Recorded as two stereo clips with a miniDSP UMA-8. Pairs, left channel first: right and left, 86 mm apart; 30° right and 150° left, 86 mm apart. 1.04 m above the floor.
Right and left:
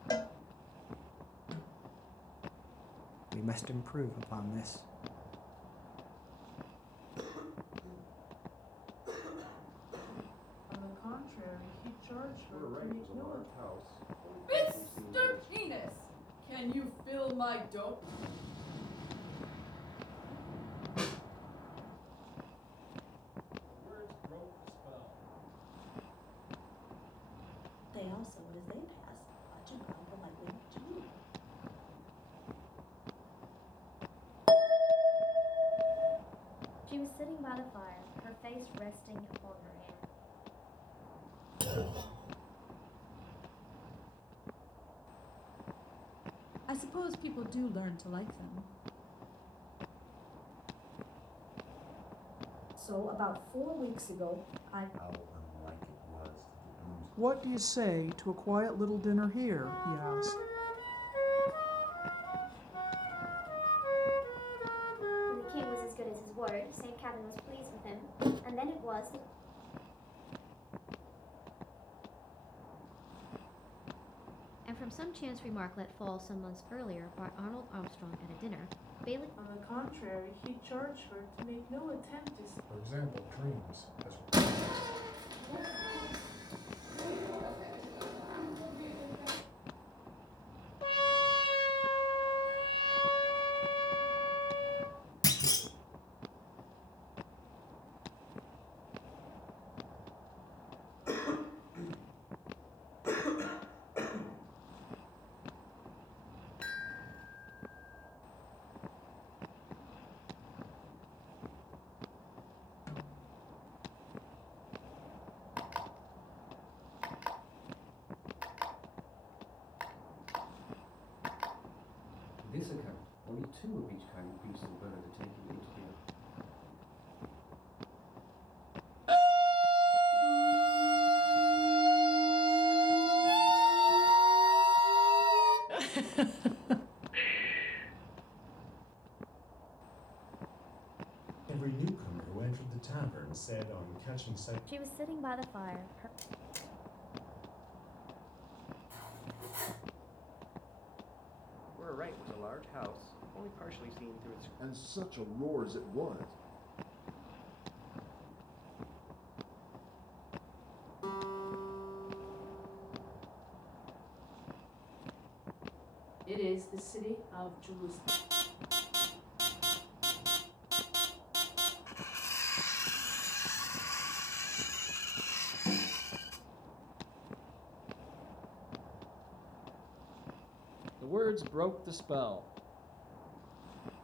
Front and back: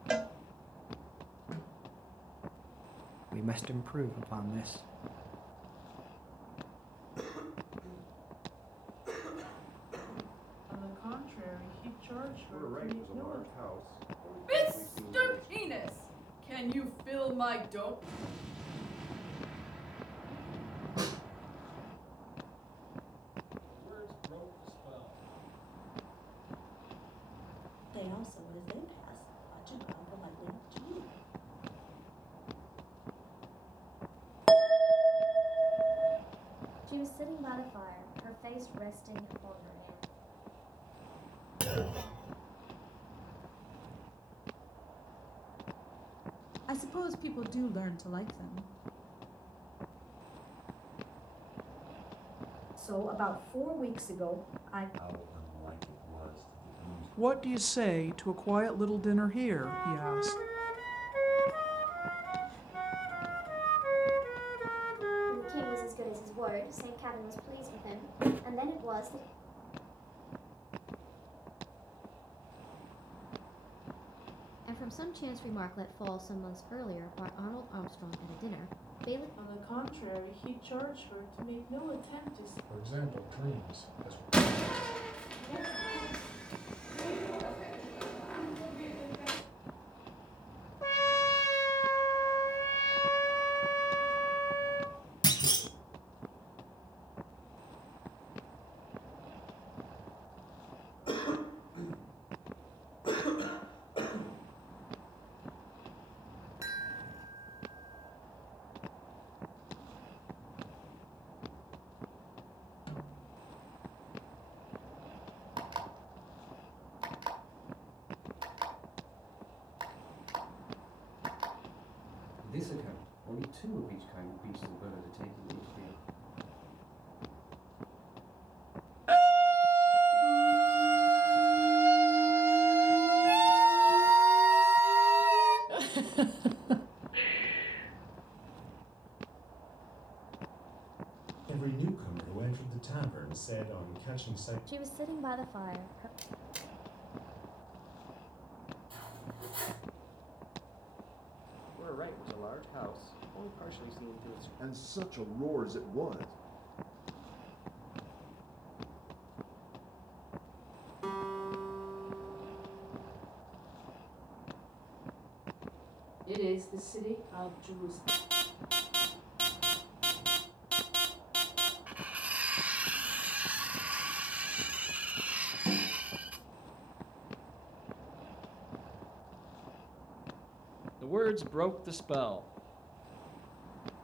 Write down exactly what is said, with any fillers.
We must improve upon this. On the contrary, he charged her to make no house. Mister Penis! Can you fill my dope? Words broke the spell. They also, as they passed, watch and call the likely to you. She was sitting by the fire, her face resting upon her hand. I suppose people do learn to like them. So about four weeks ago, I... How unlike it was. What do you say to a quiet little dinner here, he asked. When the king was as good as his word, Saint Kevin was pleased with him, and then it was that... And from some chance remark let fall some months earlier by Arnold Armstrong at a dinner, Bailey... On the contrary, he charged her to make no attempt to... For example, dreams. This account, only two of each kind reached the bird are taken each year. Every newcomer who entered the tavern said on catching sight... She was sitting by the fire. Her right was a large house, only partially seen through its... And such a roar as it was. It is the city of Jerusalem. The words broke the spell.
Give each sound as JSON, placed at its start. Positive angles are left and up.
{"t": 0.1, "sound": "a cowbell", "azimuth_deg": -130, "distance_m": 0.8}
{"t": 1.5, "sound": "a snare drum", "azimuth_deg": -85, "distance_m": 1.8}
{"t": 3.3, "sound": "a man speaking", "azimuth_deg": -140, "distance_m": 0.8}
{"t": 7.2, "sound": "a cough", "azimuth_deg": 60, "distance_m": 4.0}
{"t": 10.7, "sound": "a woman speaking", "azimuth_deg": -140, "distance_m": 5.5}
{"t": 12.5, "sound": "a man speaking", "azimuth_deg": 85, "distance_m": 3.5}
{"t": 14.5, "sound": "a shout", "azimuth_deg": -120, "distance_m": 3.5}
{"t": 18.0, "sound": "an explosion", "azimuth_deg": -125, "distance_m": 1.5}
{"t": 21.0, "sound": "a snare drum", "azimuth_deg": -170, "distance_m": 1.9}
{"t": 23.7, "sound": "a man speaking", "azimuth_deg": 155, "distance_m": 5.5}
{"t": 27.9, "sound": "a woman speaking", "azimuth_deg": -55, "distance_m": 3.0}
{"t": 34.5, "sound": "a bell", "azimuth_deg": 55, "distance_m": 0.8}
{"t": 36.9, "sound": "a woman speaking", "azimuth_deg": -160, "distance_m": 2.0}
{"t": 41.6, "sound": "a clunk", "azimuth_deg": 75, "distance_m": 0.6}
{"t": 46.7, "sound": "a woman speaking", "azimuth_deg": -65, "distance_m": 0.8}
{"t": 52.8, "sound": "a woman speaking", "azimuth_deg": 70, "distance_m": 3.0}
{"t": 55.0, "sound": "a man speaking", "azimuth_deg": 160, "distance_m": 5.5}
{"t": 57.2, "sound": "a woman speaking", "azimuth_deg": 60, "distance_m": 0.7}
{"t": 59.6, "sound": "a flute", "azimuth_deg": -115, "distance_m": 2.0}
{"t": 65.3, "sound": "a woman speaking", "azimuth_deg": -160, "distance_m": 3.0}
{"t": 68.2, "sound": "a thud", "azimuth_deg": 85, "distance_m": 0.6}
{"t": 74.7, "sound": "a woman speaking", "azimuth_deg": -15, "distance_m": 0.7}
{"t": 79.4, "sound": "a woman speaking", "azimuth_deg": -30, "distance_m": 3.5}
{"t": 82.7, "sound": "a man speaking", "azimuth_deg": 155, "distance_m": 5.5}
{"t": 84.3, "sound": "a door slam", "azimuth_deg": 50, "distance_m": 1.3}
{"t": 90.8, "sound": "a trumpet", "azimuth_deg": -85, "distance_m": 1.4}
{"t": 95.2, "sound": "a clunk", "azimuth_deg": -55, "distance_m": 1.0}
{"t": 101.1, "sound": "a cough", "azimuth_deg": -30, "distance_m": 3.5}
{"t": 106.6, "sound": "a chime", "azimuth_deg": -165, "distance_m": 1.7}
{"t": 112.9, "sound": "a snare drum", "azimuth_deg": -35, "distance_m": 1.1}
{"t": 115.6, "sound": "an alarm clock", "azimuth_deg": 160, "distance_m": 2.0}
{"t": 122.4, "sound": "a man speaking", "azimuth_deg": -160, "distance_m": 4.5}
{"t": 129.1, "sound": "a scream", "azimuth_deg": 85, "distance_m": 1.5}
{"t": 135.7, "sound": "a giggle", "azimuth_deg": 170, "distance_m": 0.6}
{"t": 137.1, "sound": "breathing", "azimuth_deg": -15, "distance_m": 2.5}
{"t": 141.5, "sound": "a man speaking", "azimuth_deg": -55, "distance_m": 3.5}
{"t": 144.7, "sound": "a woman speaking", "azimuth_deg": 155, "distance_m": 0.7}
{"t": 146.2, "sound": "a camera shutter", "azimuth_deg": -140, "distance_m": 0.9}
{"t": 148.9, "sound": "cutlery clinking", "azimuth_deg": 155, "distance_m": 6.0}
{"t": 151.8, "sound": "a man speaking", "azimuth_deg": -15, "distance_m": 1.2}
{"t": 154.6, "sound": "a man speaking", "azimuth_deg": 110, "distance_m": 1.1}
{"t": 161.0, "sound": "a guitar", "azimuth_deg": -125, "distance_m": 1.9}
{"t": 166.3, "sound": "a woman speaking", "azimuth_deg": 180, "distance_m": 2.5}
{"t": 168.1, "sound": "an alarm", "azimuth_deg": 45, "distance_m": 1.7}
{"t": 171.9, "sound": "cutlery clinking", "azimuth_deg": -140, "distance_m": 0.6}
{"t": 175.7, "sound": "a snare drum", "azimuth_deg": -155, "distance_m": 2.0}
{"t": 181.0, "sound": "a man speaking", "azimuth_deg": 55, "distance_m": 0.8}